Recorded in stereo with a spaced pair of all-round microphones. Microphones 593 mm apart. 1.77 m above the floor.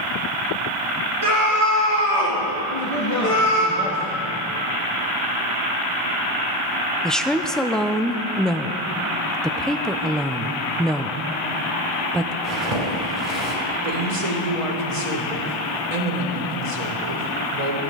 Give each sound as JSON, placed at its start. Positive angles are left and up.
{"t": 1.2, "sound": "a scream", "side_deg": 60, "distance_m": 4.5}
{"t": 2.7, "sound": "a man speaking", "side_deg": 75, "distance_m": 2.5}
{"t": 7.0, "sound": "a woman speaking", "side_deg": 0, "distance_m": 0.6}
{"t": 12.4, "sound": "a zipper", "side_deg": -65, "distance_m": 4.0}
{"t": 13.8, "sound": "a man speaking", "side_deg": -75, "distance_m": 2.5}